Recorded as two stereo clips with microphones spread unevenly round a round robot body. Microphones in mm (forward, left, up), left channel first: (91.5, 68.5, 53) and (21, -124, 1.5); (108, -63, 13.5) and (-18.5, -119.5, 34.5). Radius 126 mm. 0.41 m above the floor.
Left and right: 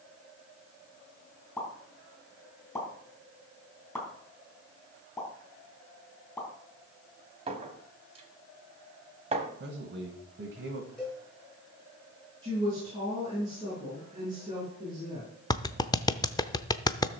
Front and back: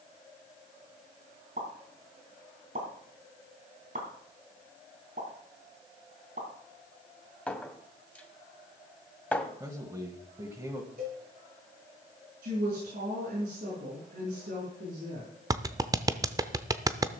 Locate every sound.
1.6 s a pop: 155° left, 3.5 m
7.5 s a clink: 55° right, 2 m
9.6 s a man speaking: 90° right, 2.5 m
11.0 s a cowbell: 155° left, 5.5 m
12.4 s a woman speaking: straight behind, 6 m
15.5 s a clap: 150° left, 0.6 m